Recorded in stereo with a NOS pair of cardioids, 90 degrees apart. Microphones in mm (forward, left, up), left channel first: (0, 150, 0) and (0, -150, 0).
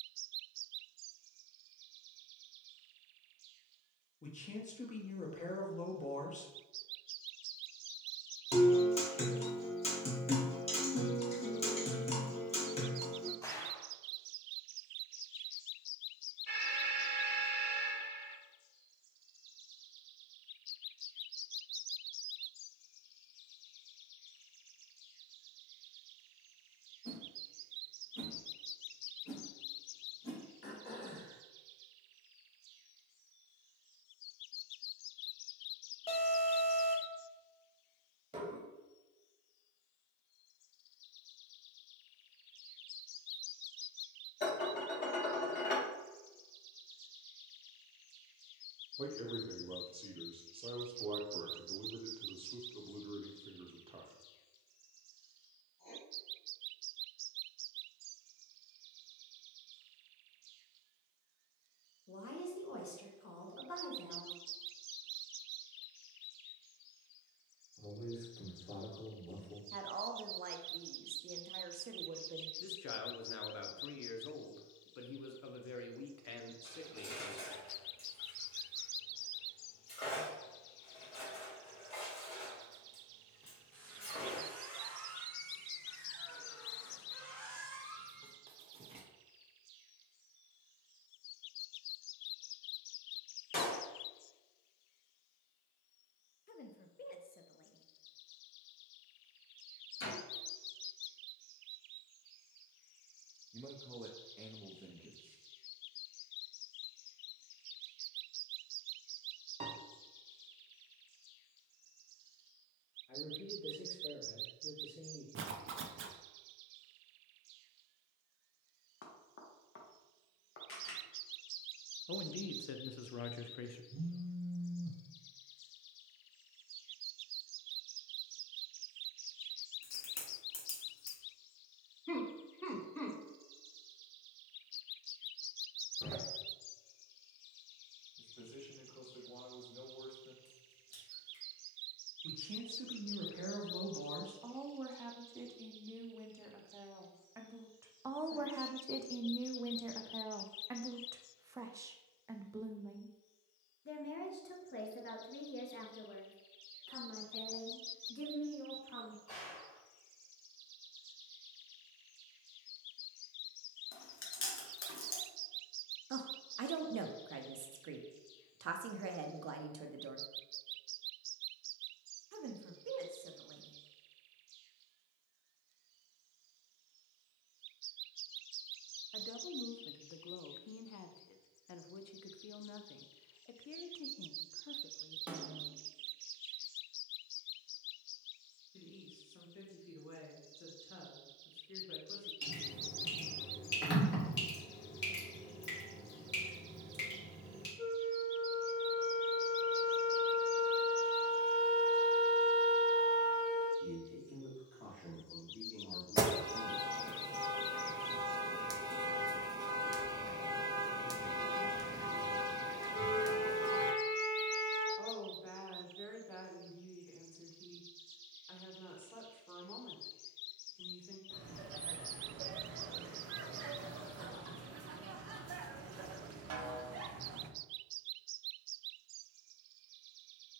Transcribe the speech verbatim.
We chanced to be near a pair of low bars. Like everything about the Cedars, Silas Blackburn had delivered it to the swift, obliterating fingers of time. Why is the oyster called a bivalve? Always methodical, muffled. Had all been like these, the entire city would have been. This child was now about three years old, but he was of a very weak and sickly nature. Heaven forbid, said the lady. You might call it animal vengeance. I repeated this experiment with the same. Oh, indeed, said Missus Rogers graciously. His position in Costa Guana was no worse than... We chanced to be near a pair of low bars. All were habited in new winter apparel and looked. All were habited in new winter apparel and looked fresh and blooming. Their marriage took place about three years afterward. Come, my fair lady, give me your promise. Oh, I don't know, cried Missus Green, tossing her head and gliding toward the door. Heaven forbid, said the lady. A double movement of the globe he inhabited, and of which he could feel nothing, appeared to him perfectly familiar. To the east, some fifty feet away, stood a tub, obscured by pussy.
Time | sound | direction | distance
4.2 | a man speaking | 25° left | 0.9 m
8.5 | a guitar | 20° left | 1.1 m
13.4 | a gunshot | 10° left | 0.6 m
16.5 | an alarm | 35° right | 1.0 m
27.1 | a whoosh | 55° left | 1.6 m
30.6 | throat clearing | 35° left | 1.2 m
36.1 | an alarm | 20° left | 0.7 m
38.3 | dishes clattering | 20° right | 1.1 m
44.4 | dishes clattering | 40° left | 1.7 m
49.0 | a man speaking | 20° right | 0.8 m
55.8 | writing | 40° left | 1.8 m
62.1 | a woman speaking | 65° left | 1.3 m
67.8 | a man speaking | 35° left | 1.7 m
69.7 | a woman speaking | 30° right | 0.6 m
72.6 | a man speaking | 65° left | 0.7 m
76.6 | cutlery clinking | 20° left | 1.5 m
83.4 | a squeak | 5° left | 1.1 m
88.5 | writing | 20° right | 0.9 m
93.5 | a clap | 30° left | 1.5 m
96.5 | a woman speaking | 30° left | 0.5 m
100.0 | a door slam | 65° left | 1.6 m
103.5 | a man speaking | 5° right | 0.5 m
109.6 | a piano | 20° right | 0.8 m
113.1 | a man speaking | 60° left | 1.7 m
115.3 | a zipper | 45° right | 0.5 m
119.0 | knocking | 45° left | 0.8 m
120.7 | a camera shutter | 45° left | 1.1 m
122.1 | a man speaking | 60° left | 0.5 m
123.9 | a phone buzzing | 20° right | 0.6 m
129.8 | a crack | 45° left | 1.5 m
132.1 | laughter | 5° left | 1.1 m
136.0 | a door slam | 10° left | 1.2 m
138.2 | a man speaking | 20° left | 1.6 m
140.4 | a crack | 55° left | 1.5 m
142.2 | a man speaking | 70° right | 0.8 m
144.4 | a woman speaking | 10° right | 0.7 m
148.0 | a woman speaking | 10° right | 0.5 m
153.8 | a woman speaking | 35° left | 1.0 m
156.9 | a woman speaking | 65° left | 1.8 m
159.3 | a gunshot | 25° left | 1.8 m
163.9 | chewing | 45° left | 1.0 m
166.1 | a woman speaking | 55° right | 0.7 m
172.3 | a woman speaking | 55° right | 0.7 m
179.1 | a woman speaking | 60° left | 0.5 m
185.3 | a snare drum | 5° right | 0.7 m
188.7 | a woman speaking | 55° left | 1.2 m
192.4 | dripping | 35° left | 1.7 m
197.8 | a flute | 20° left | 1.8 m
203.8 | a man speaking | 35° left | 1.6 m
206.2 | an alarm | 15° right | 0.5 m
212.9 | a flute | 40° left | 0.9 m
215.0 | a woman speaking | 5° left | 1.1 m
221.3 | laughter | 55° right | 0.8 m
226.5 | a snare drum | 65° right | 0.8 m